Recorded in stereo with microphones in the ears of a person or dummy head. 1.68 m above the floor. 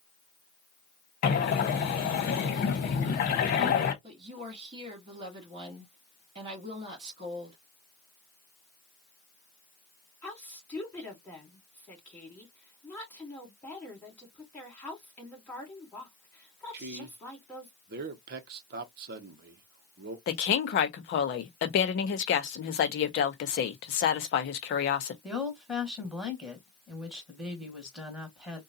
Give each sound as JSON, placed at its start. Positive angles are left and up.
{"t": 1.2, "sound": "breathing", "side_deg": 55, "distance_m": 1.0}
{"t": 4.0, "sound": "a woman speaking", "side_deg": -30, "distance_m": 2.0}
{"t": 10.2, "sound": "a woman speaking", "side_deg": 10, "distance_m": 2.0}
{"t": 16.7, "sound": "a man speaking", "side_deg": -55, "distance_m": 0.8}
{"t": 20.3, "sound": "a woman speaking", "side_deg": 45, "distance_m": 0.6}
{"t": 25.2, "sound": "a woman speaking", "side_deg": -10, "distance_m": 1.0}